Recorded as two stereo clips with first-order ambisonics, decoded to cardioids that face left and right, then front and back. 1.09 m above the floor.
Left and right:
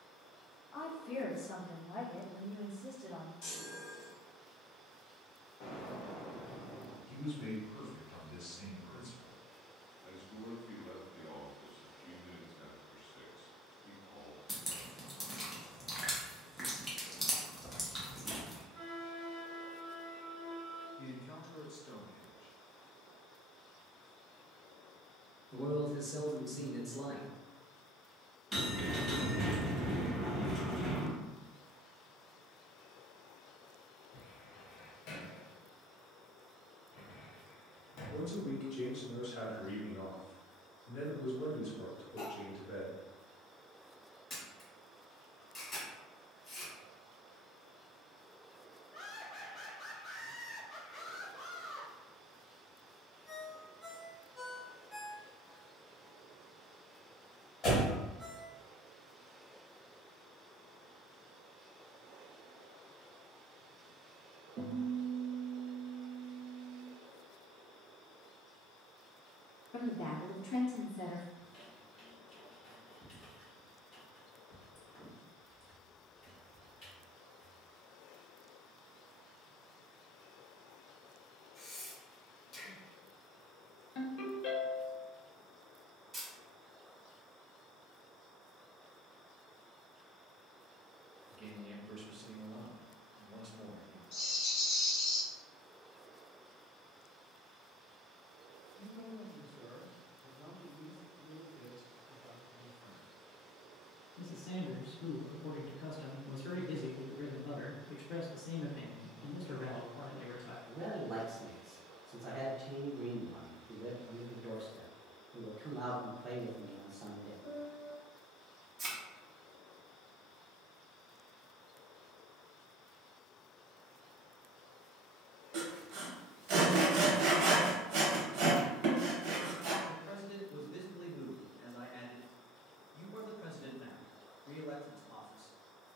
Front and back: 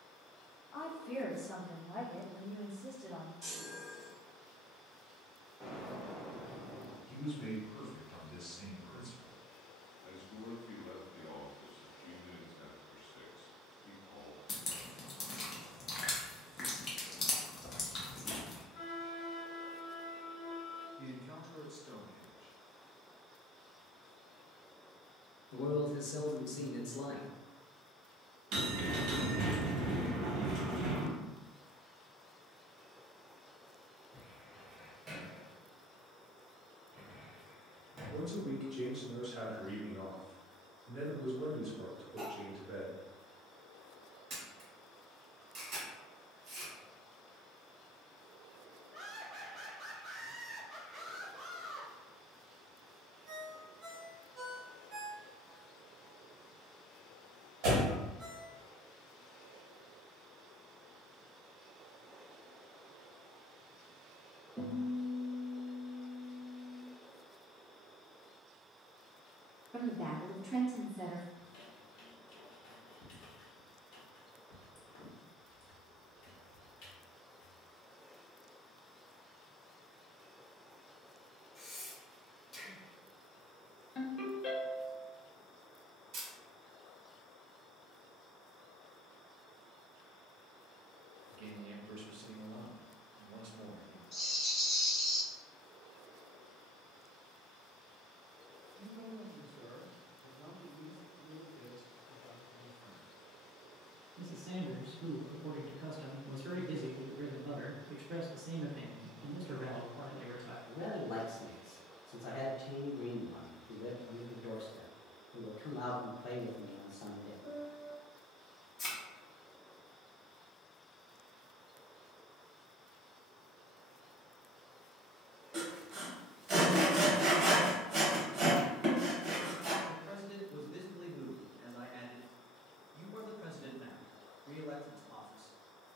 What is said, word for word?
I feared something like it when you insisted on it. He was made perfect on this same principle. As Dorothy left the office a few minutes after six, he called. The encounter at Stonehenge. The world has seldom seen its like. Once a week, Jane's nurse had her evening off, and then it was Wendy's work to put Jane to bed. From the back of the Trenton Center. Again, the Empress was sitting alone. Once more. Missus Sanders, who, according to custom, was very busy with the bread and butter, expressed the same opinion, and Mister Randall quietly retired. Rather like snakes, since I had a tiny green one who lived under the doorstep, who would come out and play with me on some day. Re-elected to office.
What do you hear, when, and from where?
0.7 s a woman speaking: 35° left, 0.6 m; by 3.3 s 120° left, 1.4 m
3.4 s a chime: 100° left, 1.6 m
5.6 s an explosion: 95° left, 1.1 m
7.1 s a man speaking: 85° left, 1.8 m
10.0 s a man speaking: 40° left, 0.8 m
14.5 s dripping: straight ahead, 0.5 m
18.7 s a flute: 135° left, 1.3 m
21.0 s a man speaking: 90° left, 1.0 m
25.5 s a man speaking: 5° left, 0.8 m
28.5 s a bell: straight behind, 1.0 m
34.1 s a cupboard door: 110° left, 0.6 m
38.1 s a man speaking: 90° left, 1.7 m
42.2 s cutlery clinking: 110° left, 0.8 m
44.3 s a camera shutter: 155° left, 1.5 m
48.9 s laughter: 145° left, 0.7 m
53.3 s a ringtone: 160° left, 1.0 m
57.6 s a door slam: 150° left, 1.2 m
64.6 s a guitar: 105° right, 0.8 m
69.7 s a woman speaking: 95° left, 1.0 m
71.3 s a squeak: 25° left, 1.0 m
81.5 s breathing: 65° left, 0.5 m
84.0 s a ringtone: 65° left, 0.8 m
86.1 s a camera shutter: 165° right, 0.7 m
91.3 s a man speaking: 160° right, 0.7 m
94.1 s a rattle: 85° left, 1.9 m
98.8 s a man speaking: 155° left, 0.8 m
104.2 s a man speaking: 115° left, 1.4 m
110.7 s a man speaking: 25° right, 0.5 m
117.4 s a piano: 135° left, 1.5 m
118.8 s a thud: 45° right, 0.6 m
125.5 s sawing: 120° right, 0.8 m
129.8 s a man speaking: 100° left, 1.3 m